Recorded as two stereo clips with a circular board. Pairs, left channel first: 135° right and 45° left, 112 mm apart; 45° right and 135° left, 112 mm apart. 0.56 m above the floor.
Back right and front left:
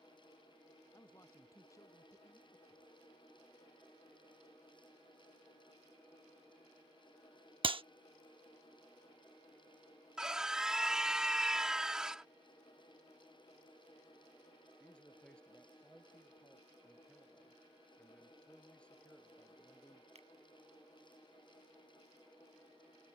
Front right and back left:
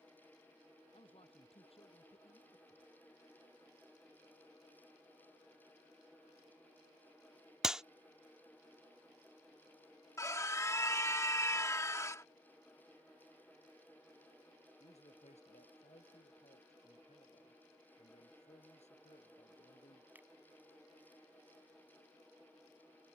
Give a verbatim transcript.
I was watching two children picking up. These were placed about five feet apart in parallel and then firmly secured by bamboo.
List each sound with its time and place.
0.9 s a man speaking: 75° right
7.6 s a clap: 50° left
10.2 s a scream: 35° right
14.8 s a man speaking: 55° right
20.1 s a finger snap: 60° left